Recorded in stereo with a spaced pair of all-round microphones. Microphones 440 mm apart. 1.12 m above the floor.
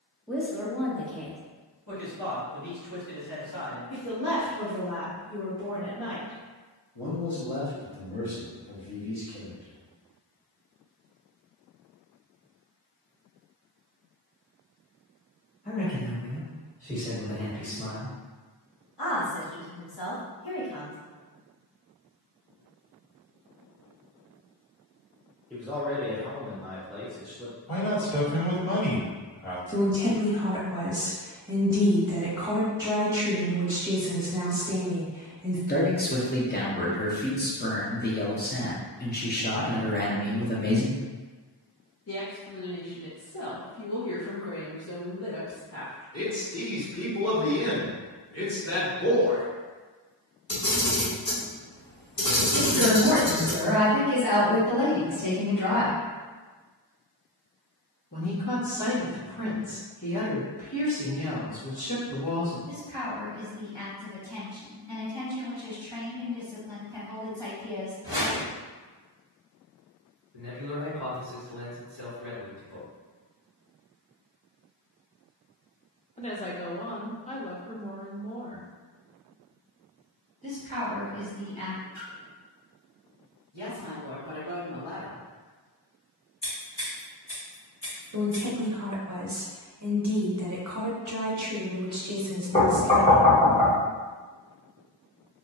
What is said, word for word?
Whistler won the case. Push his thought, with each twisted his head aside. If the left overlap, you were born at night. One was left at the mercy of Vivi's killers. I reckon I will, she said with a happy smile. Ah, said he to himself, here he comes. He was already at home in my place. It should. Why not stuff him with money? So intently hard it was, indeed, that a carved dry tree in which Jason is now standing, and darting swiftly downward, her feet spurned the yellow sand, and she shot at her enemy with amazing. The explanation itself, you will hear from Graham's own lips. It's these people of the inn. It's that boy. Mister Morton, sir, I think he's out with the ladies, taking a drive. When he caught sight of the prince, he uttered piercing yells which shook the walls of... This power is the act of attention, and attention which is trained and disciplined can hold its ideas. The nebular hypothesis lends itself readily to both. And as I go on, I love her more and more. This power is the act. Yes, my lord, but I wrote him a letter. Though intently hard it was, indeed, that a carved dry tree in which Jason is now standing.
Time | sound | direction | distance
0.3 | a woman speaking | centre (ahead or behind) | 0.9 m
1.9 | a man speaking | 45° left (ahead or behind) | 1.5 m
3.9 | a woman speaking | 35° left (ahead or behind) | 0.7 m
7.0 | a man speaking | 55° left (ahead or behind) | 1.2 m
15.7 | a man speaking | 20° left (ahead or behind) | 1.2 m
19.0 | a woman speaking | 55° left (ahead or behind) | 0.9 m
25.5 | a man speaking | centre (ahead or behind) | 0.6 m
27.7 | a man speaking | 80° left | 1.8 m
29.7 | a woman speaking | 10° right (ahead or behind) | 1.0 m
35.7 | a man speaking | 20° left (ahead or behind) | 0.6 m
42.1 | a woman speaking | 35° left (ahead or behind) | 0.6 m
46.1 | a man speaking | 35° left (ahead or behind) | 0.9 m
50.5 | a camera shutter | 65° left (ahead or behind) | 1.9 m
52.5 | a woman speaking | 65° left (ahead or behind) | 1.2 m
58.1 | a woman speaking | 40° left (ahead or behind) | 1.5 m
62.7 | a woman speaking | 5° left (ahead or behind) | 0.7 m
68.0 | a whoosh | 55° left (ahead or behind) | 1.5 m
70.3 | a man speaking | 65° left (ahead or behind) | 1.4 m
76.2 | a woman speaking | 15° left (ahead or behind) | 0.5 m
80.4 | a woman speaking | 15° left (ahead or behind) | 1.0 m
82.0 | a splash | 30° left (ahead or behind) | 1.6 m
83.5 | a woman speaking | 50° left (ahead or behind) | 1.5 m
86.4 | scissors | 70° left (ahead or behind) | 1.4 m
88.1 | a woman speaking | 40° right (ahead or behind) | 0.6 m
92.5 | knocking | 10° left (ahead or behind) | 1.1 m